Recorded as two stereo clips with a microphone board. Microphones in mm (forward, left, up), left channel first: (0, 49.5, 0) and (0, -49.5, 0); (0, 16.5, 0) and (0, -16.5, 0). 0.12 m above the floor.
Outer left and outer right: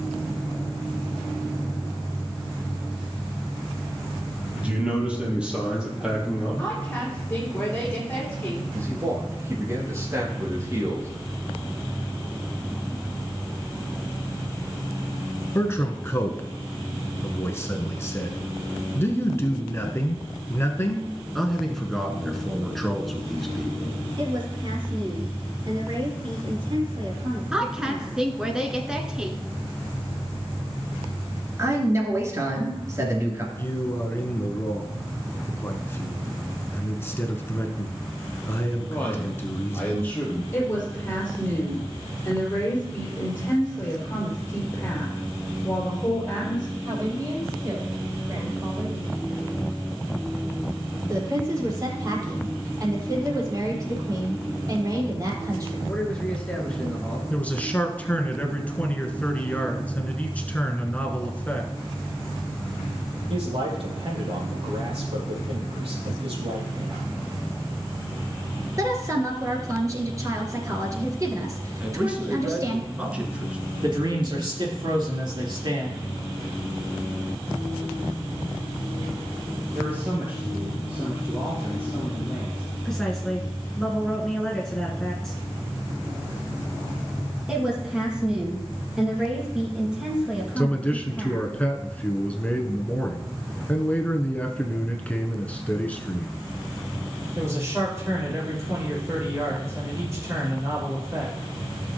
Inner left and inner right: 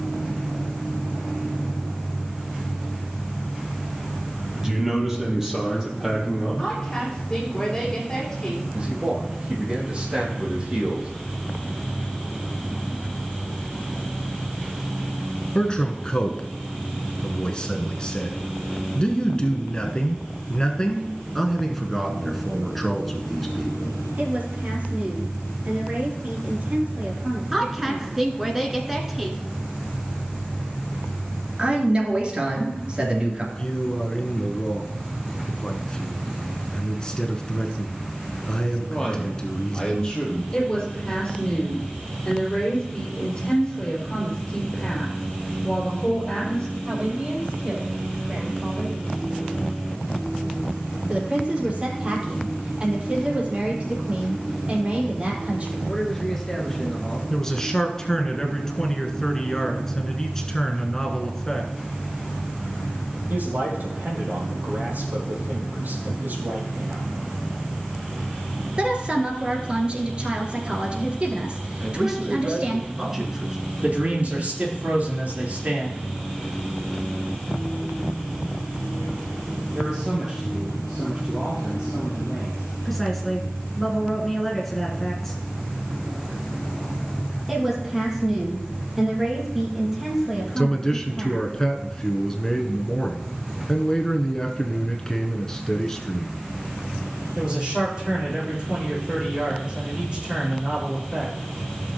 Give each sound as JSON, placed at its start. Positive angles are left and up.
{"t": 4.5, "sound": "a man speaking", "side_deg": -15, "distance_m": 2.5}
{"t": 6.6, "sound": "a woman speaking", "side_deg": 15, "distance_m": 5.5}
{"t": 8.7, "sound": "a man speaking", "side_deg": -30, "distance_m": 3.5}
{"t": 15.6, "sound": "a man speaking", "side_deg": 25, "distance_m": 1.1}
{"t": 21.3, "sound": "a man speaking", "side_deg": 0, "distance_m": 1.5}
{"t": 24.2, "sound": "a woman speaking", "side_deg": -55, "distance_m": 3.0}
{"t": 27.5, "sound": "a woman speaking", "side_deg": -10, "distance_m": 1.2}
{"t": 31.6, "sound": "a man speaking", "side_deg": -30, "distance_m": 2.5}
{"t": 33.5, "sound": "a man speaking", "side_deg": 25, "distance_m": 1.2}
{"t": 38.9, "sound": "a man speaking", "side_deg": 20, "distance_m": 3.0}
{"t": 40.5, "sound": "a woman speaking", "side_deg": 20, "distance_m": 4.5}
{"t": 46.9, "sound": "a woman speaking", "side_deg": -35, "distance_m": 4.0}
{"t": 51.1, "sound": "a woman speaking", "side_deg": -40, "distance_m": 4.0}
{"t": 55.9, "sound": "a man speaking", "side_deg": 10, "distance_m": 2.5}
{"t": 57.3, "sound": "a man speaking", "side_deg": 15, "distance_m": 1.4}
{"t": 63.3, "sound": "a man speaking", "side_deg": -75, "distance_m": 3.5}
{"t": 68.8, "sound": "a woman speaking", "side_deg": -35, "distance_m": 1.9}
{"t": 71.8, "sound": "a man speaking", "side_deg": -15, "distance_m": 1.7}
{"t": 73.8, "sound": "a man speaking", "side_deg": -50, "distance_m": 3.0}
{"t": 79.8, "sound": "a man speaking", "side_deg": -20, "distance_m": 2.5}
{"t": 82.8, "sound": "a woman speaking", "side_deg": 5, "distance_m": 1.5}
{"t": 87.5, "sound": "a woman speaking", "side_deg": -5, "distance_m": 2.5}
{"t": 90.6, "sound": "a man speaking", "side_deg": 15, "distance_m": 1.2}
{"t": 97.3, "sound": "a man speaking", "side_deg": -30, "distance_m": 5.5}